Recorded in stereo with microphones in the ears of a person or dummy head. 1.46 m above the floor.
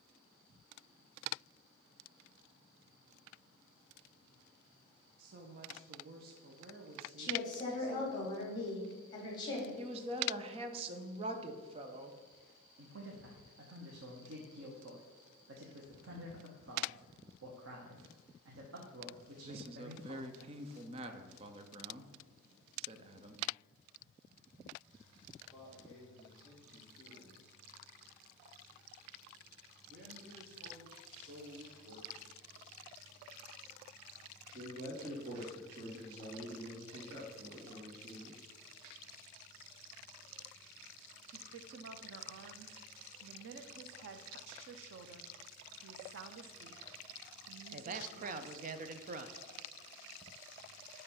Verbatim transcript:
So much the worse for where was he? She had set her elbow on her knee and her chin. He was then a handsome, rugged fellow. In point of fact, a thunderstorm did yield forth, but it was the thunder of applause, or cries, and of uproar which this is a very painful matter, Father Brown, said Adam. The lesson for us at church is on the conception of Jesus. She picked him up in her arms, and the minute his head touched her shoulder, he was sound asleep. A vast crowd was gathered in front.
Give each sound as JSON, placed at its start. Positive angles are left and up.
{"t": 5.2, "sound": "a woman speaking", "side_deg": -55, "distance_m": 0.7}
{"t": 7.2, "sound": "a woman speaking", "side_deg": 30, "distance_m": 3.0}
{"t": 9.8, "sound": "a woman speaking", "side_deg": -30, "distance_m": 0.7}
{"t": 12.8, "sound": "a man speaking", "side_deg": -80, "distance_m": 1.0}
{"t": 19.4, "sound": "a man speaking", "side_deg": -30, "distance_m": 0.6}
{"t": 25.4, "sound": "a man speaking", "side_deg": 5, "distance_m": 2.0}
{"t": 29.9, "sound": "a man speaking", "side_deg": -55, "distance_m": 1.1}
{"t": 34.5, "sound": "a man speaking", "side_deg": -80, "distance_m": 2.0}
{"t": 41.3, "sound": "a woman speaking", "side_deg": -65, "distance_m": 0.5}
{"t": 47.7, "sound": "a man speaking", "side_deg": -45, "distance_m": 0.5}